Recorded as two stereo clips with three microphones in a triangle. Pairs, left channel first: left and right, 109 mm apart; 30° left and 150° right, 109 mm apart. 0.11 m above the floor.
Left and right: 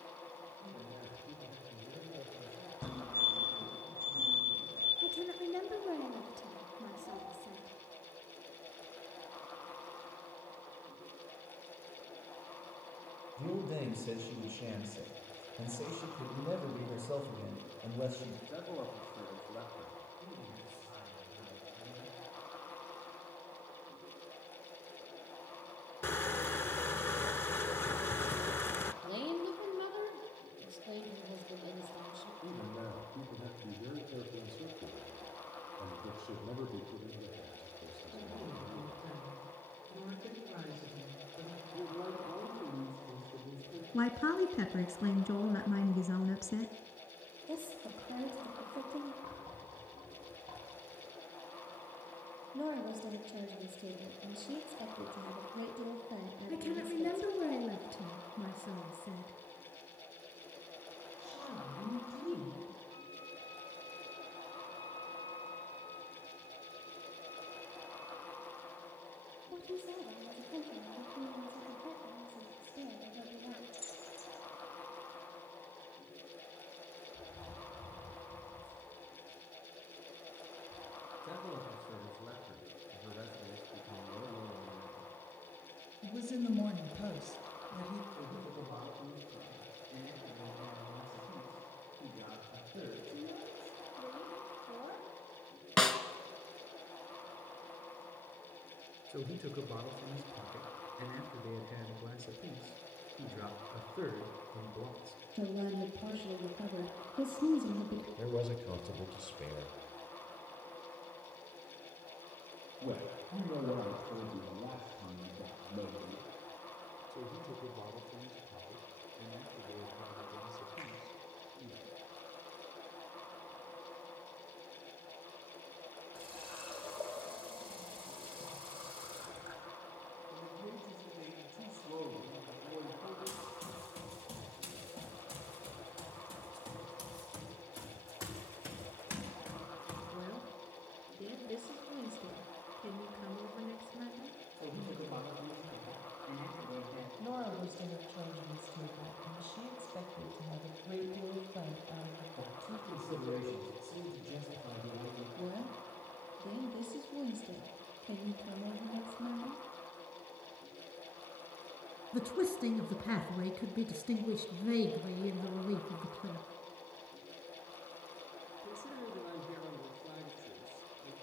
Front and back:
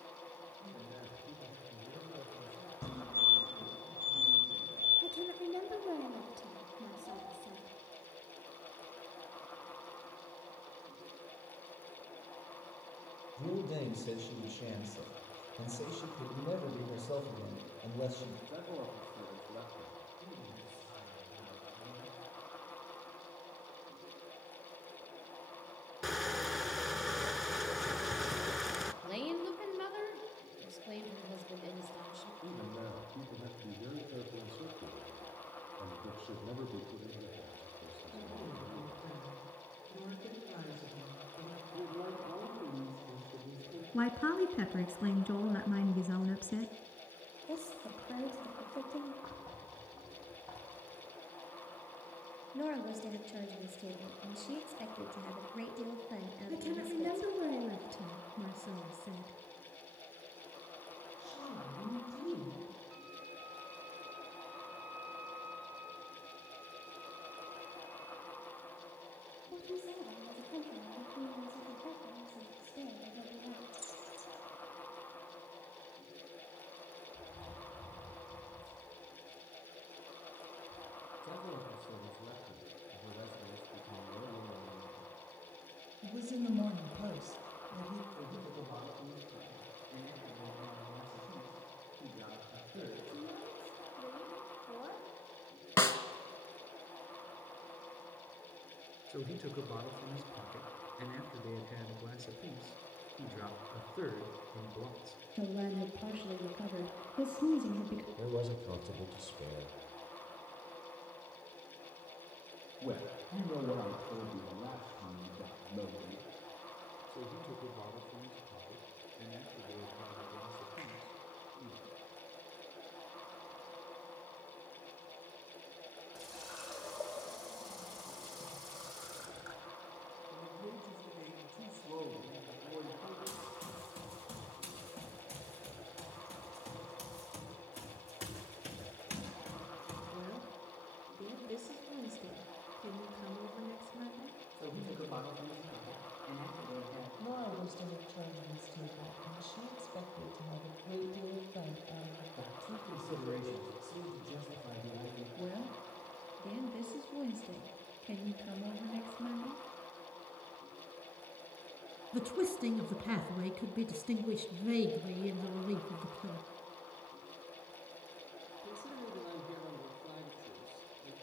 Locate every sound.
0.6 s a man speaking: 125° right, 9.5 m; by 2.7 s 115° right, 8.5 m
2.8 s a fire alarm: 25° right, 8 m
5.0 s a woman speaking: 130° right, 2 m
7.0 s a child speaking: 80° right, 10 m
13.4 s a man speaking: 25° right, 3.5 m
18.5 s a man speaking: 165° left, 6 m
20.2 s a man speaking: 45° right, 10 m
26.0 s crushing: 120° left, 0.6 m
29.0 s a woman speaking: 60° right, 1.9 m
32.4 s a man speaking: 135° right, 3.5 m
38.1 s a woman speaking: 40° right, 6.5 m
41.7 s a man speaking: 150° right, 7.5 m
43.9 s a woman speaking: 80° left, 1.1 m
47.5 s a woman speaking: 50° right, 4.5 m
49.2 s knocking: 85° right, 8.5 m
52.5 s a woman speaking: 65° right, 1.9 m
56.5 s a woman speaking: 160° left, 2.5 m
61.2 s a woman speaking: 25° right, 4 m
62.9 s a violin: 70° right, 7.5 m
69.5 s a woman speaking: 50° right, 3 m
73.7 s keys jangling: 115° right, 2.5 m
77.1 s chewing: 45° right, 8 m
81.2 s a man speaking: 10° right, 4 m
86.0 s a woman speaking: 175° left, 2 m
88.1 s a man speaking: 115° right, 8 m
93.1 s a woman speaking: 80° right, 5 m
95.8 s a snare drum: 10° left, 1.2 m
99.1 s a man speaking: 50° right, 1.8 m
105.3 s a woman speaking: 75° right, 2 m
108.2 s a man speaking: 175° right, 2 m
112.8 s a man speaking: 80° right, 3 m
117.1 s a man speaking: 45° right, 2.5 m
120.8 s a finger snap: 85° right, 9 m
126.2 s a running tap: 60° right, 3 m
130.3 s a man speaking: 115° right, 6 m
133.3 s running footsteps: 110° right, 7 m; by 140.0 s 165° right, 6.5 m
140.1 s a woman speaking: 160° right, 1.5 m
144.6 s a man speaking: 80° right, 7 m
147.2 s a woman speaking: 15° right, 3 m
152.4 s a man speaking: 95° right, 8 m
155.4 s a woman speaking: 70° right, 2.5 m
162.1 s a man speaking: 150° left, 1.7 m
168.6 s a man speaking: 145° right, 1.7 m